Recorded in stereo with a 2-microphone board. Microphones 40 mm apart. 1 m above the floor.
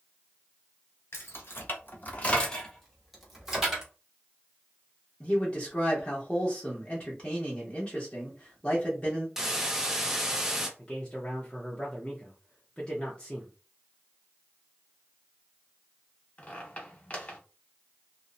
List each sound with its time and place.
1.1 s keys jangling: 75° left (ahead or behind), 0.8 m; by 3.8 s 10° right (ahead or behind), 1.2 m
5.2 s a man speaking: 25° left (ahead or behind), 0.9 m
9.4 s a hiss: 10° right (ahead or behind), 0.5 m
10.8 s a man speaking: 20° left (ahead or behind), 0.7 m
16.4 s a squeak: 30° left (ahead or behind), 0.9 m